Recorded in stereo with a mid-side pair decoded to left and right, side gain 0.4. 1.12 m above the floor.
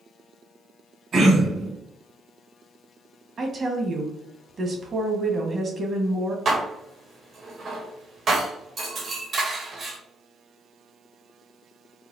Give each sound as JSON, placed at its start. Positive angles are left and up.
{"t": 1.1, "sound": "throat clearing", "azimuth_deg": -55, "distance_m": 1.4}
{"t": 3.4, "sound": "a woman speaking", "azimuth_deg": -40, "distance_m": 1.2}
{"t": 6.5, "sound": "dishes clattering", "azimuth_deg": -55, "distance_m": 1.2}